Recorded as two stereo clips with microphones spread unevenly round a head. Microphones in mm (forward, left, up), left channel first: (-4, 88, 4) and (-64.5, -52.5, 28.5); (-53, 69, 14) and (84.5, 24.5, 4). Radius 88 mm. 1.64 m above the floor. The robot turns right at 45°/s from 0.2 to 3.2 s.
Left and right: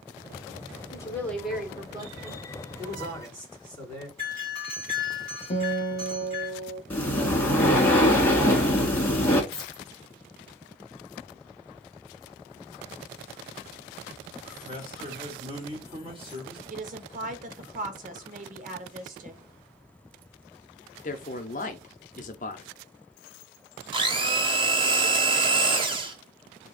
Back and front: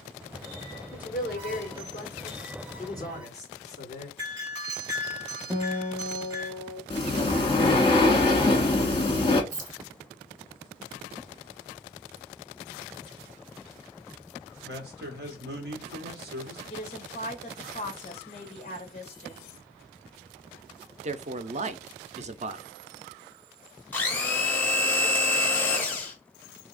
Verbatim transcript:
It's really very good luster. It was August, so there. Master has no need for my service. It is implied that the process may be atavistic. Therefore, light is a body.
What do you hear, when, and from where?
0.9 s a woman speaking: 135° left, 1.6 m; by 2.4 s 160° right, 1.6 m
2.8 s a man speaking: 110° right, 3 m; by 4.1 s 90° right, 3 m
4.2 s a doorbell: 40° right, 2 m
5.5 s a guitar: 45° left, 1.1 m
6.9 s breathing: 155° left, 1.1 m
9.5 s keys jangling: 30° right, 1.0 m
14.7 s a man speaking: 50° right, 1.2 m
16.7 s a woman speaking: 140° right, 1.1 m
21.0 s a man speaking: 15° left, 0.6 m
23.9 s a blender: 130° right, 0.6 m